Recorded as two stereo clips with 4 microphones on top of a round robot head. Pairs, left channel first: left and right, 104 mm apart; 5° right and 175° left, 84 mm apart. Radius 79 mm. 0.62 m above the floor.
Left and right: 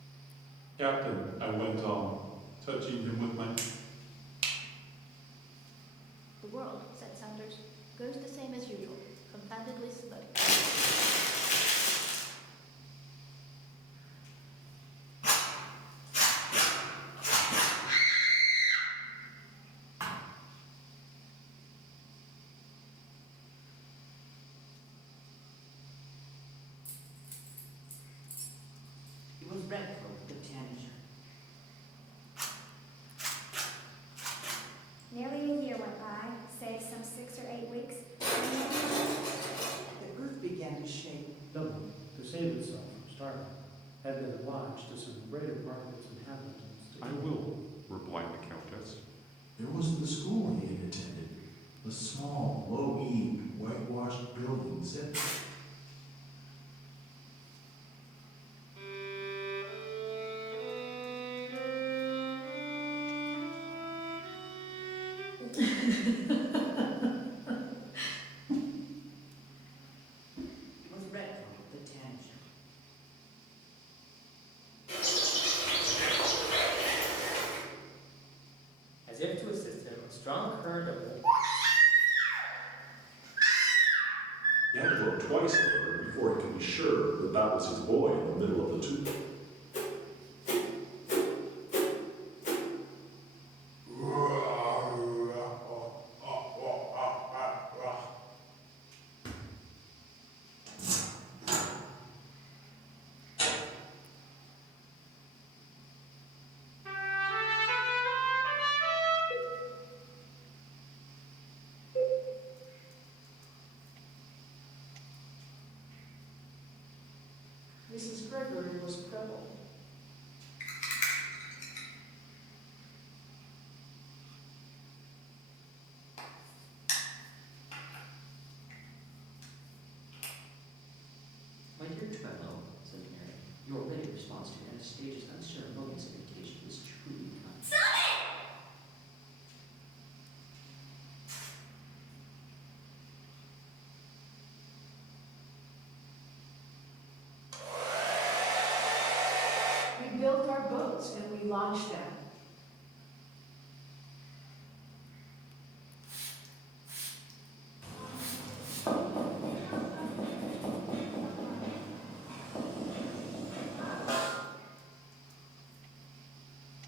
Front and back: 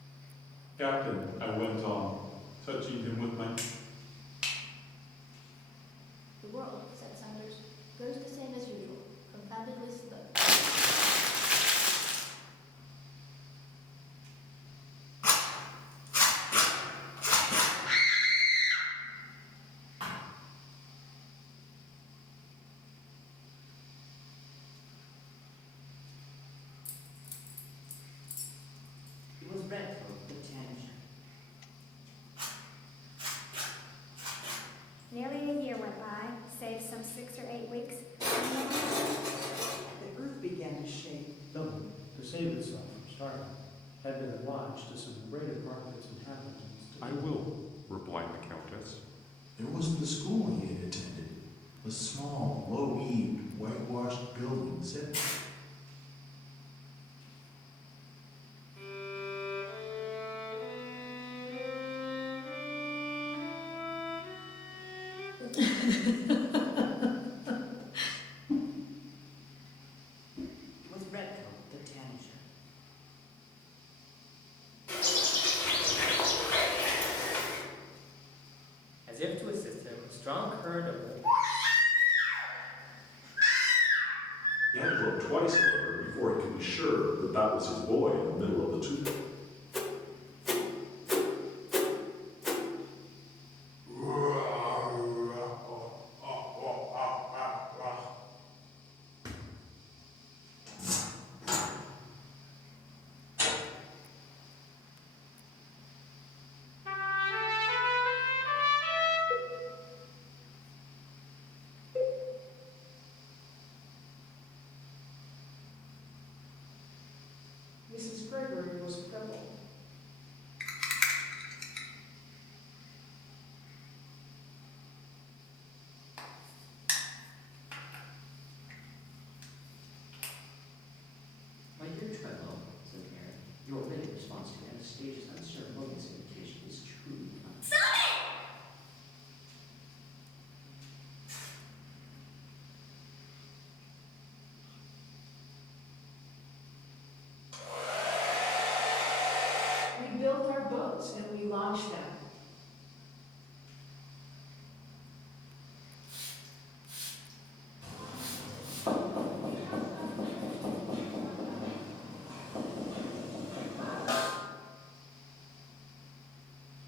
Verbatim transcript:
Captain, I went on, touching him with my... The world, said Sanders, goes the same as usual, confoundedly slow. It was dreadful, the change. Nearly a year went by, save some six or eight weeks. The earth began to shake. Dublin, to save itself from starving, had been obliged to some greater part of its inhabitants. To I will, replied the Countess. There was the school he had attended, a small, low-eaved, whitewashed building set. Was dreadful, the tangent. As if to assist him, a strong current of He had to look twice at her before he could be sure that that was his boy in the middle of the two. Missus Gregory was crippled. My dear Treadwell, said Mary, your ready response to Anastasia's unceremonious invitation is truly kind. Stop it! We built our boats and we launched them.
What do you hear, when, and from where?
0.8 s a man speaking: 65° right, 1.0 m
3.6 s a finger snap: 105° right, 0.7 m
6.4 s a woman speaking: 165° right, 0.7 m
10.3 s crumpling: 100° left, 0.6 m
15.2 s a zipper: 60° left, 1.3 m
17.9 s a scream: 75° left, 1.1 m
20.0 s a thud: 155° right, 0.9 m
26.9 s keys jangling: 20° left, 0.8 m
29.4 s a man speaking: 155° right, 0.8 m
32.4 s a zipper: straight behind, 0.8 m
35.1 s a woman speaking: 45° left, 0.6 m
38.2 s a drawer: 135° left, 1.3 m
40.0 s a woman speaking: 70° right, 0.6 m
41.5 s a man speaking: 30° right, 0.8 m
47.0 s a man speaking: 25° left, 0.5 m
49.6 s a man speaking: 85° left, 1.8 m
55.1 s tearing paper: 10° right, 0.7 m
58.8 s a violin: 90° right, 0.7 m
65.4 s a giggle: 25° left, 0.5 m
68.5 s a whoosh: 120° right, 0.7 m
70.8 s a man speaking: 40° left, 0.9 m
74.9 s a bird: 65° left, 1.2 m
79.1 s a man speaking: 120° left, 0.8 m
81.2 s a baby crying: 135° right, 0.9 m
84.7 s a man speaking: 95° right, 1.2 m
89.0 s a whoosh: 85° left, 0.6 m
93.9 s laughter: 140° right, 1.4 m
99.2 s a thud: 130° left, 0.9 m
100.7 s a cupboard door: 90° right, 1.0 m
103.4 s tearing paper: 120° left, 1.8 m
106.8 s a trumpet: 175° left, 2.0 m
109.3 s a cowbell: 70° left, 1.0 m
112.0 s a cowbell: 90° left, 1.4 m
117.9 s a woman speaking: 175° right, 2.0 m
120.6 s a rattle: 80° left, 0.7 m
126.2 s a crack: 105° left, 1.0 m
131.8 s a man speaking: 120° right, 1.1 m
137.6 s a shout: 80° left, 1.8 m
141.3 s tearing paper: 140° right, 1.9 m
147.5 s a hair dryer: 145° right, 0.8 m
149.9 s a woman speaking: straight behind, 1.2 m
156.0 s a hiss: 155° right, 0.8 m
157.8 s knocking: 160° left, 1.2 m
164.1 s a snare drum: 35° left, 0.8 m